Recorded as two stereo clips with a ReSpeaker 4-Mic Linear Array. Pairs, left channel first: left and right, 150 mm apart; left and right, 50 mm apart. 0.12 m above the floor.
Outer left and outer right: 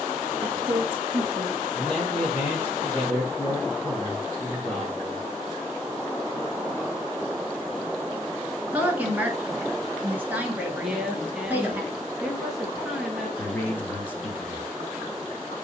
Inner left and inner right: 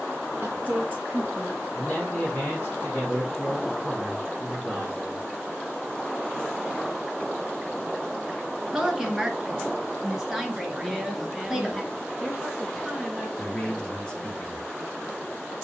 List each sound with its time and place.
0.4 s a woman speaking: 40° right (ahead or behind), 3.5 m
1.7 s a man speaking: 15° left (ahead or behind), 2.5 m
8.7 s a woman speaking: 10° right (ahead or behind), 1.4 m
10.8 s a woman speaking: centre (ahead or behind), 1.8 m
13.4 s a man speaking: 10° left (ahead or behind), 1.8 m